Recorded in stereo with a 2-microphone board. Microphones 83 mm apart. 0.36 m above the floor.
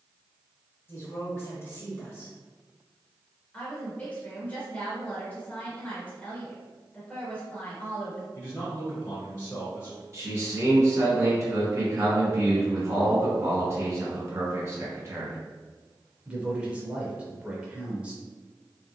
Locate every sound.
0.9 s a woman speaking: 30° left (ahead or behind), 1.4 m
3.5 s a woman speaking: 20° left (ahead or behind), 1.3 m
8.3 s a man speaking: 30° left (ahead or behind), 1.0 m
10.1 s a man speaking: 30° right (ahead or behind), 1.4 m
16.2 s a man speaking: 15° right (ahead or behind), 0.8 m